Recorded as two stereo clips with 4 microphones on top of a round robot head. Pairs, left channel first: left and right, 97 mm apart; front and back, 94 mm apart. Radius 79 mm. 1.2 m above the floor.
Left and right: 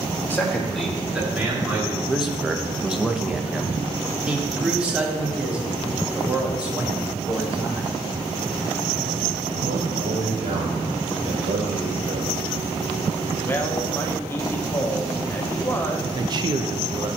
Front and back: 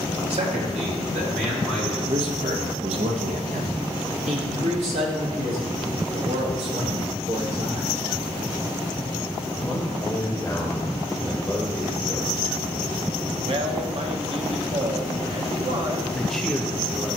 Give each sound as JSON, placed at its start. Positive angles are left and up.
{"t": 0.3, "sound": "a man speaking", "azimuth_deg": 160, "distance_m": 1.6}
{"t": 2.1, "sound": "a man speaking", "azimuth_deg": -175, "distance_m": 1.0}
{"t": 4.3, "sound": "a man speaking", "azimuth_deg": -170, "distance_m": 1.7}
{"t": 9.5, "sound": "a man speaking", "azimuth_deg": -90, "distance_m": 4.0}
{"t": 13.4, "sound": "a man speaking", "azimuth_deg": 160, "distance_m": 1.0}
{"t": 16.1, "sound": "a man speaking", "azimuth_deg": -90, "distance_m": 0.6}